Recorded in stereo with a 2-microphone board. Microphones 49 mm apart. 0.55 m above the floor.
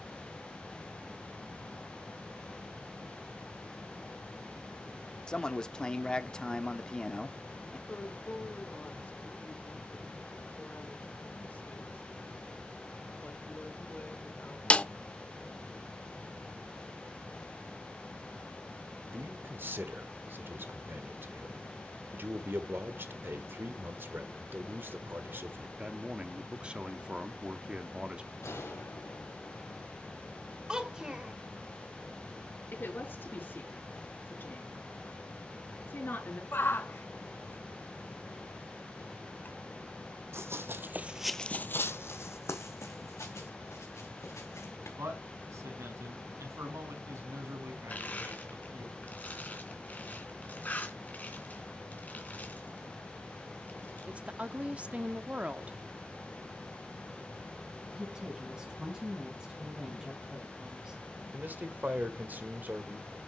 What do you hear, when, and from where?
5.3 s a man speaking: 20° left (ahead or behind), 0.9 m
7.9 s a woman speaking: 35° left (ahead or behind), 2 m
14.7 s a snare drum: 25° left (ahead or behind), 0.7 m
19.1 s a man speaking: 50° right (ahead or behind), 1.4 m
25.8 s a man speaking: 25° right (ahead or behind), 0.7 m
28.4 s a gunshot: 80° left, 5.5 m
30.7 s a child speaking: 15° right (ahead or behind), 1.6 m
32.7 s a woman speaking: 45° left (ahead or behind), 6 m
36.5 s a shout: 50° left (ahead or behind), 2.5 m
40.3 s running footsteps: 65° right (ahead or behind), 1.5 m; by 44.9 s 85° left, 5 m
45.0 s a man speaking: 80° right, 4 m
47.9 s crushing: 35° left (ahead or behind), 3 m
54.1 s a woman speaking: 30° right (ahead or behind), 0.6 m
57.9 s a woman speaking: 20° right (ahead or behind), 4 m
61.3 s a man speaking: 40° right (ahead or behind), 1.6 m